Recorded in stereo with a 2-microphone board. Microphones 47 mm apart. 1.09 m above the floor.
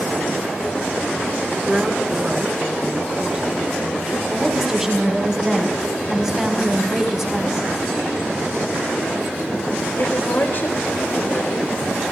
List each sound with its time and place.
1.6 s a woman speaking: 25° right (ahead or behind), 3.5 m
4.3 s a woman speaking: 10° right (ahead or behind), 4.5 m
10.0 s a woman speaking: 50° left (ahead or behind), 3 m